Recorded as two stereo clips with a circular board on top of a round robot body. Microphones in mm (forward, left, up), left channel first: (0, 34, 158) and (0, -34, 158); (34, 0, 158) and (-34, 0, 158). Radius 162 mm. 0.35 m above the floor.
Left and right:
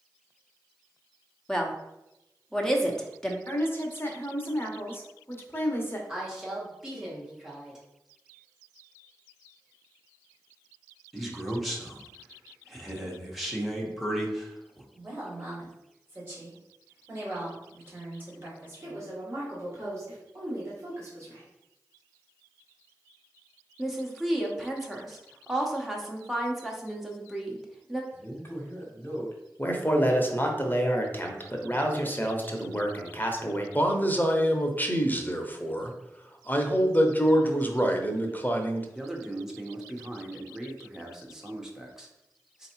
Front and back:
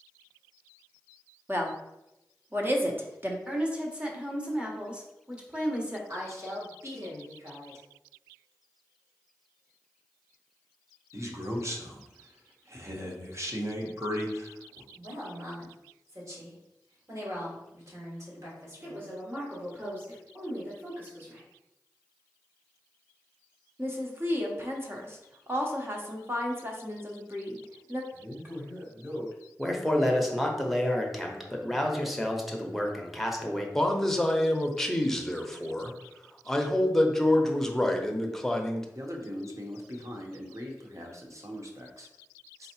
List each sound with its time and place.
1.5 s a woman speaking: 170° left, 1.1 m
3.5 s a woman speaking: 115° left, 1.4 m
6.1 s a woman speaking: 170° right, 1.9 m
11.1 s a man speaking: straight behind, 1.3 m
14.9 s a woman speaking: 145° right, 2.5 m
18.8 s a woman speaking: 125° right, 1.7 m
23.8 s a woman speaking: 175° right, 1.2 m
28.1 s a man speaking: 135° left, 1.9 m
29.6 s a man speaking: 90° left, 1.1 m
33.8 s a man speaking: 75° left, 0.9 m
39.0 s a man speaking: 170° right, 1.1 m